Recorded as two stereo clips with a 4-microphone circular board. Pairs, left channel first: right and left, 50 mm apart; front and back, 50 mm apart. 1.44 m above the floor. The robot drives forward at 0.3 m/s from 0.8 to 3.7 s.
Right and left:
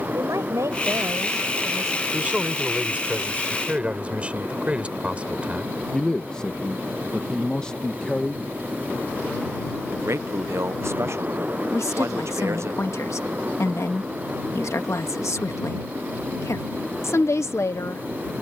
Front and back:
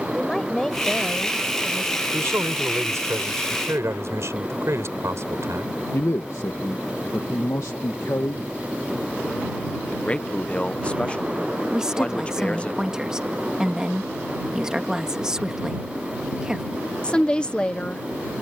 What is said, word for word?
We might make those. He's shown into the lady's presence and carried out his mission with the greatest possible tact. He lives, said he, but he must be carried. Great Blue Hill Special. We stood like so many pointers, and then used our glasses swiftly, carefully. Some days later,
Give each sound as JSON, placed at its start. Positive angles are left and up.
{"t": 0.1, "sound": "a woman speaking", "azimuth_deg": 80}
{"t": 2.1, "sound": "a man speaking", "azimuth_deg": 155}
{"t": 5.9, "sound": "a man speaking", "azimuth_deg": -15}
{"t": 9.9, "sound": "a man speaking", "azimuth_deg": 65}
{"t": 11.7, "sound": "a woman speaking", "azimuth_deg": -105}
{"t": 17.0, "sound": "a woman speaking", "azimuth_deg": -70}